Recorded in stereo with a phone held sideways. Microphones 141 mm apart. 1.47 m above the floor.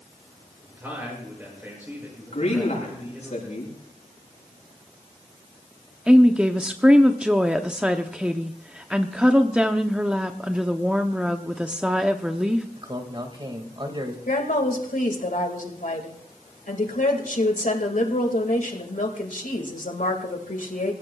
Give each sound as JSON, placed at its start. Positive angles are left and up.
{"t": 0.6, "sound": "a man speaking", "side_deg": -15, "distance_m": 6.5}
{"t": 2.3, "sound": "a man speaking", "side_deg": 50, "distance_m": 8.0}
{"t": 6.1, "sound": "a woman speaking", "side_deg": -10, "distance_m": 0.6}
{"t": 12.8, "sound": "a man speaking", "side_deg": -35, "distance_m": 2.0}
{"t": 14.3, "sound": "a woman speaking", "side_deg": 70, "distance_m": 2.0}